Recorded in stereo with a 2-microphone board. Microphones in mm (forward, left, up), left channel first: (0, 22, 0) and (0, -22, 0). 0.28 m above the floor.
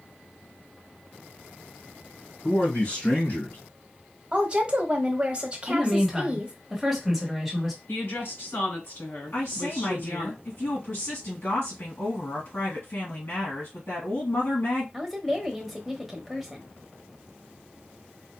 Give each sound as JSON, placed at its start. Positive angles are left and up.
{"t": 2.4, "sound": "a man speaking", "side_deg": 40, "distance_m": 1.9}
{"t": 4.3, "sound": "a woman speaking", "side_deg": -30, "distance_m": 1.1}
{"t": 5.7, "sound": "a woman speaking", "side_deg": 5, "distance_m": 1.6}
{"t": 7.9, "sound": "a woman speaking", "side_deg": 55, "distance_m": 2.0}
{"t": 9.3, "sound": "a woman speaking", "side_deg": 65, "distance_m": 2.5}
{"t": 14.9, "sound": "a woman speaking", "side_deg": -5, "distance_m": 0.9}